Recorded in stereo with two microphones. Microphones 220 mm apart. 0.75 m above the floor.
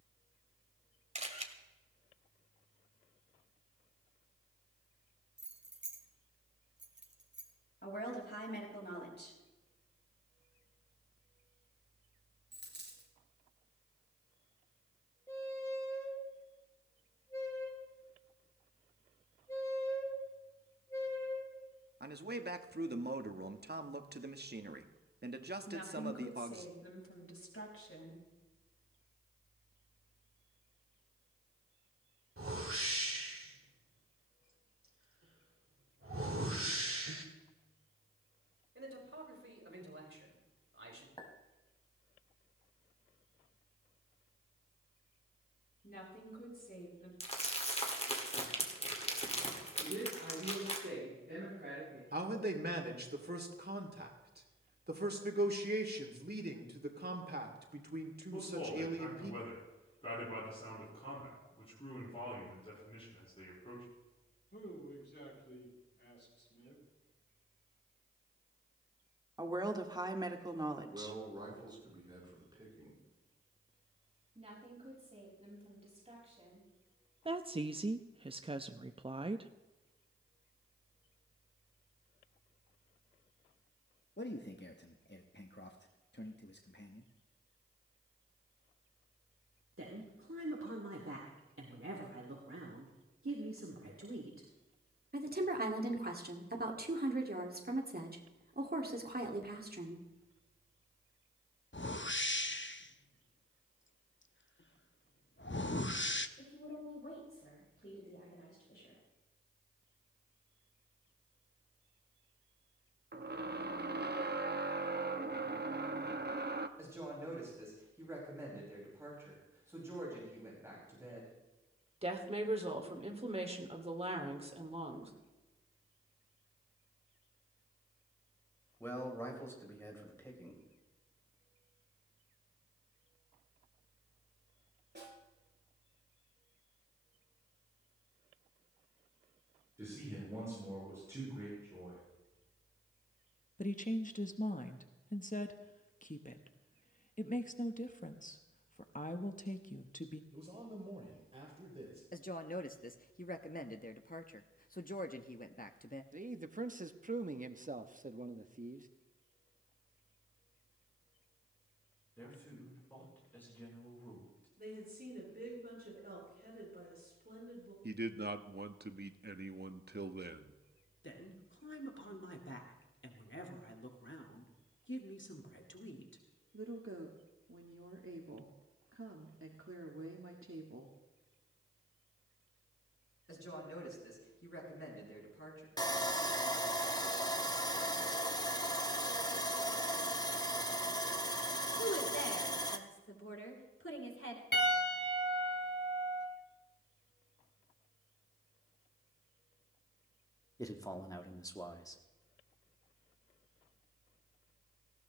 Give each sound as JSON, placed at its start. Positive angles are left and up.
{"t": 1.1, "sound": "a camera shutter", "side_deg": -30, "distance_m": 1.5}
{"t": 5.4, "sound": "keys jangling", "side_deg": -50, "distance_m": 1.6}
{"t": 7.8, "sound": "a woman speaking", "side_deg": 50, "distance_m": 4.5}
{"t": 12.5, "sound": "a dropped coin", "side_deg": -50, "distance_m": 4.0}
{"t": 15.3, "sound": "a squeak", "side_deg": 15, "distance_m": 3.0}
{"t": 22.0, "sound": "a man speaking", "side_deg": -50, "distance_m": 1.1}
{"t": 25.7, "sound": "a woman speaking", "side_deg": 75, "distance_m": 4.5}
{"t": 32.4, "sound": "a whoosh", "side_deg": -75, "distance_m": 2.0}
{"t": 38.8, "sound": "a man speaking", "side_deg": -70, "distance_m": 5.0}
{"t": 41.2, "sound": "a clink", "side_deg": 20, "distance_m": 3.0}
{"t": 45.8, "sound": "a woman speaking", "side_deg": 45, "distance_m": 7.5}
{"t": 47.2, "sound": "crumpling", "side_deg": 30, "distance_m": 2.0}
{"t": 49.8, "sound": "a man speaking", "side_deg": -55, "distance_m": 7.5}
{"t": 52.1, "sound": "a man speaking", "side_deg": -45, "distance_m": 2.5}
{"t": 58.3, "sound": "a man speaking", "side_deg": 25, "distance_m": 8.0}
{"t": 64.5, "sound": "a man speaking", "side_deg": 50, "distance_m": 7.0}
{"t": 69.4, "sound": "a woman speaking", "side_deg": -20, "distance_m": 1.4}
{"t": 70.9, "sound": "a man speaking", "side_deg": -20, "distance_m": 8.5}
{"t": 74.3, "sound": "a woman speaking", "side_deg": -30, "distance_m": 5.0}
{"t": 77.2, "sound": "a woman speaking", "side_deg": -25, "distance_m": 0.5}
{"t": 84.2, "sound": "a man speaking", "side_deg": 55, "distance_m": 1.0}
{"t": 89.8, "sound": "a woman speaking", "side_deg": -70, "distance_m": 2.5}
{"t": 95.1, "sound": "a woman speaking", "side_deg": -45, "distance_m": 2.0}
{"t": 101.7, "sound": "a whoosh", "side_deg": 60, "distance_m": 0.7}
{"t": 106.4, "sound": "a woman speaking", "side_deg": 50, "distance_m": 6.0}
{"t": 113.1, "sound": "a squeak", "side_deg": -50, "distance_m": 0.8}
{"t": 116.8, "sound": "a woman speaking", "side_deg": -10, "distance_m": 5.0}
{"t": 122.0, "sound": "a woman speaking", "side_deg": -30, "distance_m": 2.0}
{"t": 128.8, "sound": "a man speaking", "side_deg": 10, "distance_m": 3.5}
{"t": 134.9, "sound": "a snare drum", "side_deg": -55, "distance_m": 9.0}
{"t": 139.8, "sound": "a man speaking", "side_deg": -15, "distance_m": 9.0}
{"t": 143.6, "sound": "a woman speaking", "side_deg": 35, "distance_m": 0.9}
{"t": 150.3, "sound": "a man speaking", "side_deg": -25, "distance_m": 3.0}
{"t": 152.1, "sound": "a woman speaking", "side_deg": 40, "distance_m": 0.7}
{"t": 156.1, "sound": "a man speaking", "side_deg": -35, "distance_m": 0.8}
{"t": 162.2, "sound": "a man speaking", "side_deg": 10, "distance_m": 9.5}
{"t": 164.6, "sound": "a woman speaking", "side_deg": -45, "distance_m": 8.5}
{"t": 167.8, "sound": "a man speaking", "side_deg": -50, "distance_m": 0.9}
{"t": 171.0, "sound": "a woman speaking", "side_deg": 60, "distance_m": 1.7}
{"t": 176.5, "sound": "a woman speaking", "side_deg": -70, "distance_m": 1.4}
{"t": 183.3, "sound": "a woman speaking", "side_deg": 70, "distance_m": 6.5}
{"t": 185.8, "sound": "sawing", "side_deg": 20, "distance_m": 0.9}
{"t": 191.8, "sound": "a woman speaking", "side_deg": 65, "distance_m": 3.0}
{"t": 194.5, "sound": "a piano", "side_deg": 50, "distance_m": 3.0}
{"t": 200.6, "sound": "a man speaking", "side_deg": 15, "distance_m": 1.3}